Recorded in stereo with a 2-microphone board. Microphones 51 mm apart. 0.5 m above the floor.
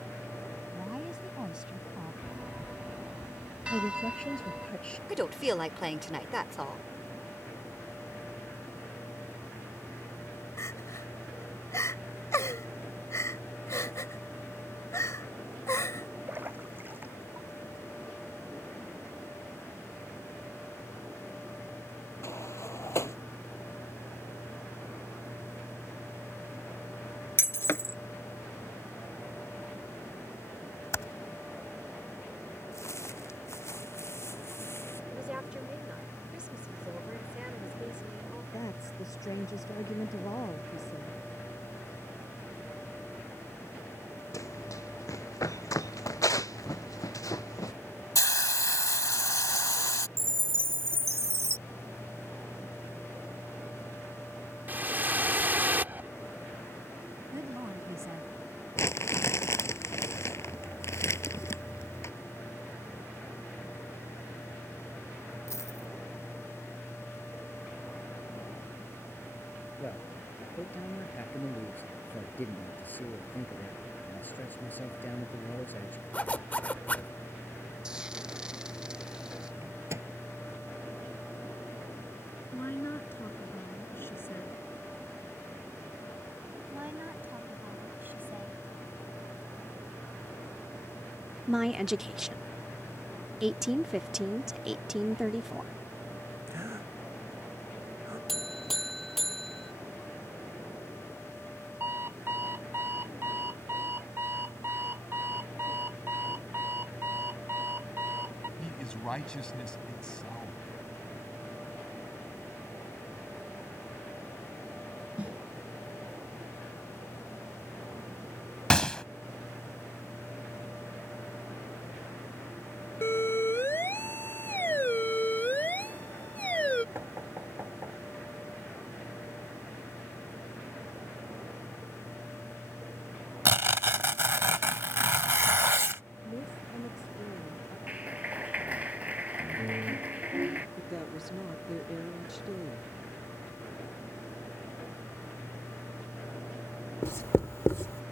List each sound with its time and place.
0.7 s a woman speaking: 15° right (ahead or behind)
2.2 s a bell: 20° right (ahead or behind)
3.7 s a woman speaking: 20° left (ahead or behind)
5.1 s a woman speaking: 5° right (ahead or behind)
10.6 s crying: 60° left (ahead or behind)
16.3 s a splash: 35° right (ahead or behind)
22.2 s a sliding door: 55° left (ahead or behind)
27.4 s breaking glass: 45° left (ahead or behind)
30.9 s typing on a keyboard: 60° left (ahead or behind)
32.7 s footsteps: 55° left (ahead or behind); by 35.0 s 50° left (ahead or behind)
35.1 s a woman speaking: 20° right (ahead or behind)
38.5 s a woman speaking: 80° left
44.3 s running footsteps: 65° left (ahead or behind); by 47.7 s 80° left
48.1 s a hiss: 75° left (ahead or behind)
50.2 s a chime: 50° right (ahead or behind)
54.7 s a whoosh: 35° right (ahead or behind)
57.3 s a woman speaking: 60° right (ahead or behind)
58.8 s crumpling: 55° left (ahead or behind)
65.5 s a dropped coin: 60° left (ahead or behind)
69.8 s a man speaking: 35° left (ahead or behind)
76.1 s a zipper: 30° left (ahead or behind)
77.8 s frying: 15° right (ahead or behind)
79.6 s a microwave: 55° right (ahead or behind)
82.5 s a woman speaking: 45° left (ahead or behind)
86.7 s a woman speaking: 35° right (ahead or behind)
91.5 s a woman speaking: 10° right (ahead or behind)
96.5 s a gasp: 50° right (ahead or behind)
98.3 s a buzzer: centre (ahead or behind)
101.8 s an alarm clock: 50° right (ahead or behind)
108.6 s a man speaking: 15° left (ahead or behind)
115.2 s a snare drum: 25° right (ahead or behind)
118.7 s a gunshot: 15° left (ahead or behind)
123.0 s a siren: 45° left (ahead or behind); by 126.8 s 25° left (ahead or behind)
127.0 s knocking: 45° right (ahead or behind)
133.4 s tearing paper: 50° right (ahead or behind)
136.2 s a woman speaking: 70° left (ahead or behind)
137.9 s a clap: 25° right (ahead or behind)
140.8 s a woman speaking: 5° right (ahead or behind)
147.0 s writing: 45° left (ahead or behind)